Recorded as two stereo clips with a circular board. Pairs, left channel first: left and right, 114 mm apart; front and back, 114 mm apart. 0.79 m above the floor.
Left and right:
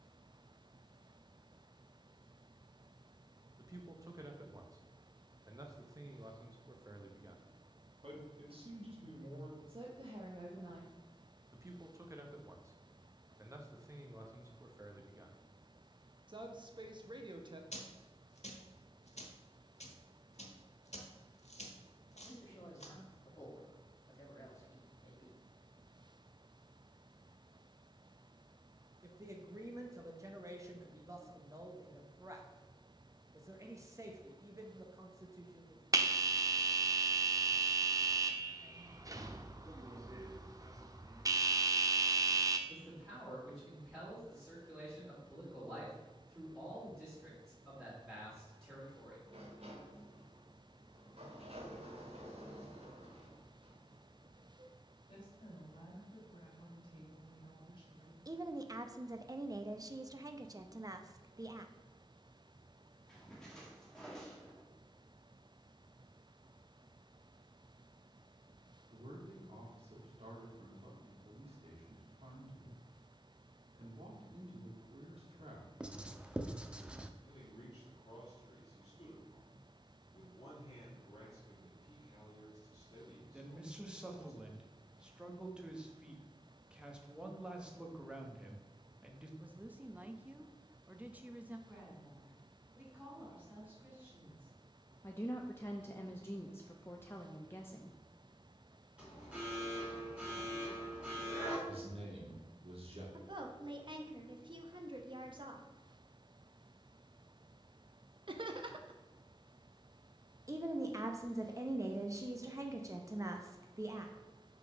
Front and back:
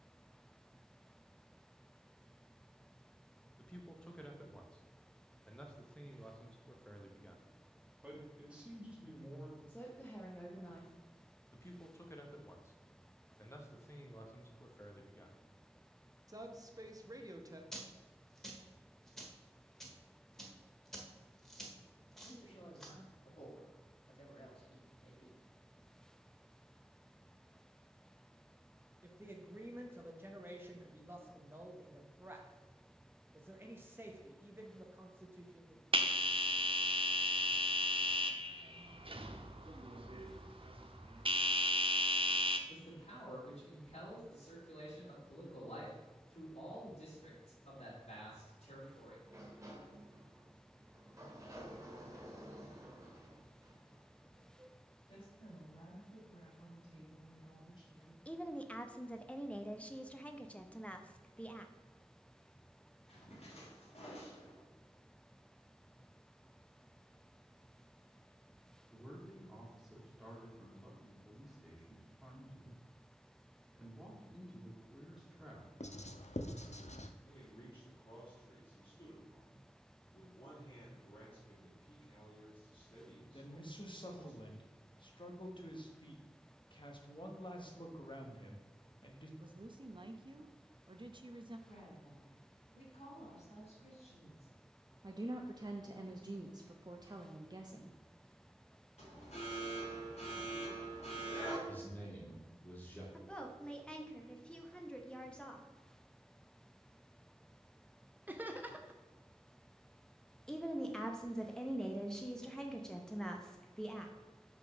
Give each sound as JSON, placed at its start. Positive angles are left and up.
{"t": 3.6, "sound": "a man speaking", "azimuth_deg": -75, "distance_m": 0.7}
{"t": 8.0, "sound": "a man speaking", "azimuth_deg": -100, "distance_m": 1.8}
{"t": 9.7, "sound": "a woman speaking", "azimuth_deg": -70, "distance_m": 0.8}
{"t": 11.5, "sound": "a man speaking", "azimuth_deg": -50, "distance_m": 0.9}
{"t": 16.3, "sound": "a woman speaking", "azimuth_deg": -125, "distance_m": 0.9}
{"t": 17.7, "sound": "a dropped coin", "azimuth_deg": 85, "distance_m": 1.1}
{"t": 22.2, "sound": "a man speaking", "azimuth_deg": 30, "distance_m": 2.0}
{"t": 29.0, "sound": "a man speaking", "azimuth_deg": -125, "distance_m": 1.0}
{"t": 35.9, "sound": "a bell", "azimuth_deg": -145, "distance_m": 0.6}
{"t": 42.7, "sound": "a man speaking", "azimuth_deg": -5, "distance_m": 3.0}
{"t": 49.3, "sound": "a sliding door", "azimuth_deg": -120, "distance_m": 1.3}
{"t": 55.1, "sound": "a woman speaking", "azimuth_deg": 45, "distance_m": 3.0}
{"t": 58.2, "sound": "a woman speaking", "azimuth_deg": -70, "distance_m": 0.5}
{"t": 63.1, "sound": "a splash", "azimuth_deg": 5, "distance_m": 1.6}
{"t": 68.9, "sound": "a man speaking", "azimuth_deg": -95, "distance_m": 2.0}
{"t": 75.8, "sound": "writing", "azimuth_deg": -10, "distance_m": 0.5}
{"t": 77.2, "sound": "a man speaking", "azimuth_deg": 40, "distance_m": 3.0}
{"t": 83.3, "sound": "a man speaking", "azimuth_deg": -10, "distance_m": 1.1}
{"t": 89.4, "sound": "a woman speaking", "azimuth_deg": -160, "distance_m": 0.5}
{"t": 91.7, "sound": "a woman speaking", "azimuth_deg": -15, "distance_m": 3.0}
{"t": 95.0, "sound": "a woman speaking", "azimuth_deg": 150, "distance_m": 0.6}
{"t": 99.0, "sound": "an alarm", "azimuth_deg": -10, "distance_m": 3.5}
{"t": 101.7, "sound": "a man speaking", "azimuth_deg": -75, "distance_m": 2.0}
{"t": 103.1, "sound": "a woman speaking", "azimuth_deg": -80, "distance_m": 0.9}
{"t": 108.3, "sound": "laughter", "azimuth_deg": -110, "distance_m": 0.5}
{"t": 110.5, "sound": "a woman speaking", "azimuth_deg": -80, "distance_m": 0.6}